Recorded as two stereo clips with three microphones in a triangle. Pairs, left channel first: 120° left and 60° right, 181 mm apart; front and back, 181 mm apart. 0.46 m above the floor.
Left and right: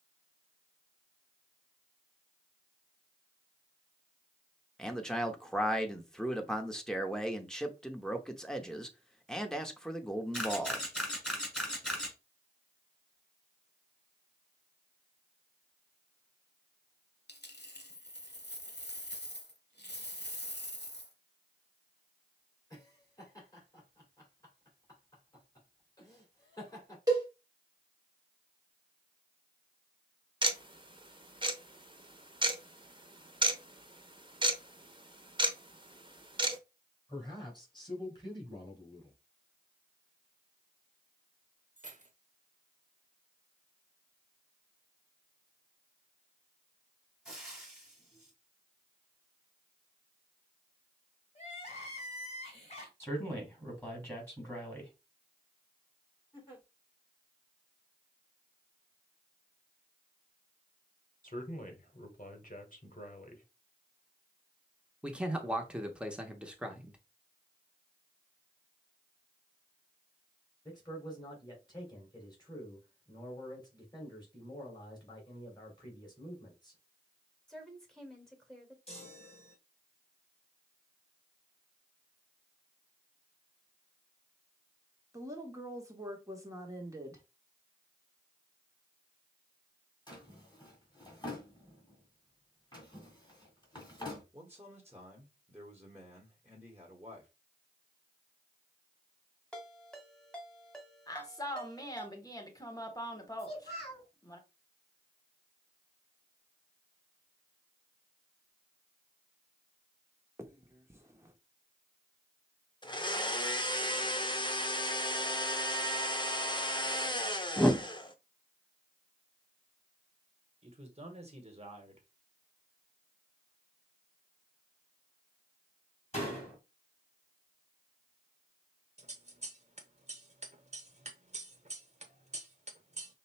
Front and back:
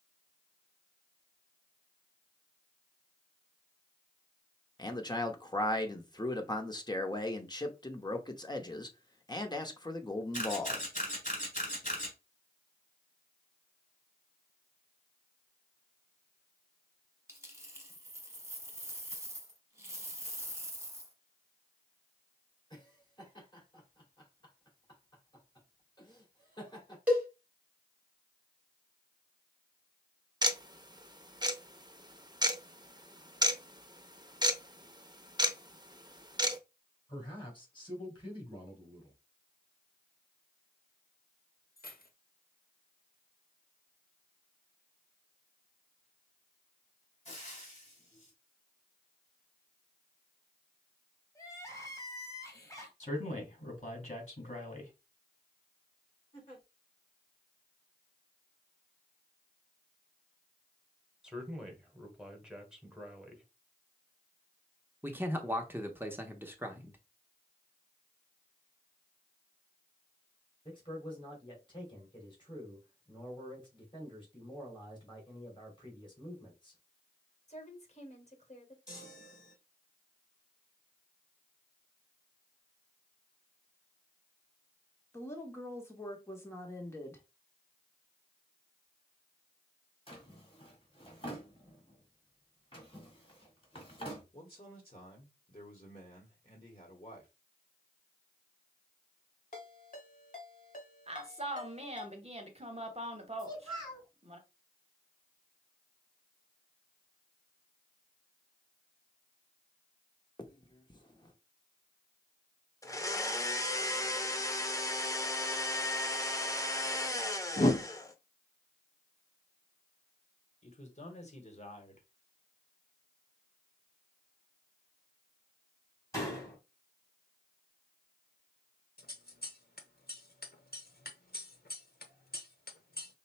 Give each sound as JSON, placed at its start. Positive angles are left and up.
{"t": 4.8, "sound": "a man speaking", "azimuth_deg": 35, "distance_m": 0.8}
{"t": 10.3, "sound": "a camera shutter", "azimuth_deg": 35, "distance_m": 2.0}
{"t": 17.3, "sound": "a dropped coin", "azimuth_deg": 110, "distance_m": 0.9}
{"t": 22.7, "sound": "laughter", "azimuth_deg": 55, "distance_m": 2.0}
{"t": 27.1, "sound": "a cowbell", "azimuth_deg": -105, "distance_m": 1.5}
{"t": 30.4, "sound": "ticking", "azimuth_deg": -115, "distance_m": 0.6}
{"t": 37.1, "sound": "a man speaking", "azimuth_deg": 60, "distance_m": 3.0}
{"t": 41.8, "sound": "keys jangling", "azimuth_deg": -20, "distance_m": 0.9}
{"t": 47.2, "sound": "frying", "azimuth_deg": 25, "distance_m": 1.8}
{"t": 51.4, "sound": "crying", "azimuth_deg": 70, "distance_m": 1.5}
{"t": 53.0, "sound": "a man speaking", "azimuth_deg": 45, "distance_m": 2.5}
{"t": 56.3, "sound": "a giggle", "azimuth_deg": 55, "distance_m": 4.0}
{"t": 61.2, "sound": "a man speaking", "azimuth_deg": 95, "distance_m": 1.2}
{"t": 65.0, "sound": "a man speaking", "azimuth_deg": -130, "distance_m": 0.7}
{"t": 70.7, "sound": "a man speaking", "azimuth_deg": 55, "distance_m": 2.5}
{"t": 77.5, "sound": "a woman speaking", "azimuth_deg": 35, "distance_m": 1.5}
{"t": 78.9, "sound": "a chime", "azimuth_deg": 65, "distance_m": 3.5}
{"t": 85.1, "sound": "a woman speaking", "azimuth_deg": -40, "distance_m": 1.1}
{"t": 90.1, "sound": "a drawer", "azimuth_deg": 55, "distance_m": 2.0}
{"t": 94.3, "sound": "a man speaking", "azimuth_deg": 5, "distance_m": 1.2}
{"t": 99.5, "sound": "a ringtone", "azimuth_deg": 35, "distance_m": 1.4}
{"t": 101.1, "sound": "a woman speaking", "azimuth_deg": 175, "distance_m": 1.0}
{"t": 103.4, "sound": "a child speaking", "azimuth_deg": 65, "distance_m": 4.0}
{"t": 110.4, "sound": "a finger snap", "azimuth_deg": -5, "distance_m": 0.7}
{"t": 112.8, "sound": "a blender", "azimuth_deg": 65, "distance_m": 0.6}
{"t": 117.6, "sound": "a whoosh", "azimuth_deg": 40, "distance_m": 0.6}
{"t": 120.6, "sound": "a man speaking", "azimuth_deg": -25, "distance_m": 1.1}
{"t": 126.1, "sound": "a door slam", "azimuth_deg": 70, "distance_m": 3.0}
{"t": 129.0, "sound": "scissors", "azimuth_deg": -15, "distance_m": 0.8}